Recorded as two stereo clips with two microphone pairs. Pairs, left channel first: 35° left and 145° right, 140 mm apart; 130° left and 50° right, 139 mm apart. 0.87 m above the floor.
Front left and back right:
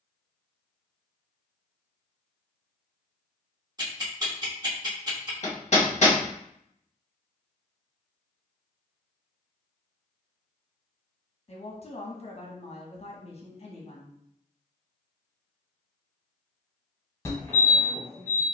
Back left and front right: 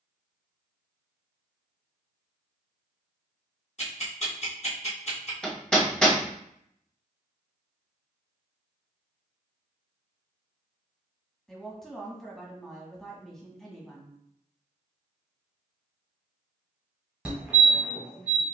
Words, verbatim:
They walked along for about a mile without meeting anyone.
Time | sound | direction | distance
3.8 | ticking | 160° left | 1.2 m
5.4 | hammering | 45° left | 0.9 m
11.5 | a woman speaking | 40° left | 1.1 m
17.2 | a fire alarm | 20° left | 1.3 m